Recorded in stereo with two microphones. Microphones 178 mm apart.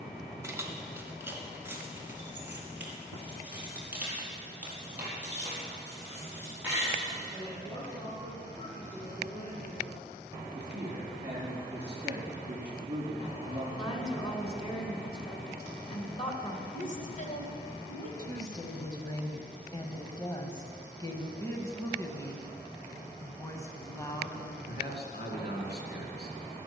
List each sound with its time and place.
0.4 s keys jangling: 15° right (ahead or behind), 1.7 m; by 7.2 s 10° right (ahead or behind), 7.5 m
7.3 s a woman speaking: 35° left (ahead or behind), 5 m
10.5 s a man speaking: 15° right (ahead or behind), 5.5 m
13.8 s a woman speaking: 30° left (ahead or behind), 2.5 m
16.7 s a woman speaking: 50° left (ahead or behind), 1.8 m
18.2 s a woman speaking: 25° left (ahead or behind), 2.0 m
21.4 s a woman speaking: 15° left (ahead or behind), 1.8 m
24.7 s a man speaking: 70° left (ahead or behind), 3.5 m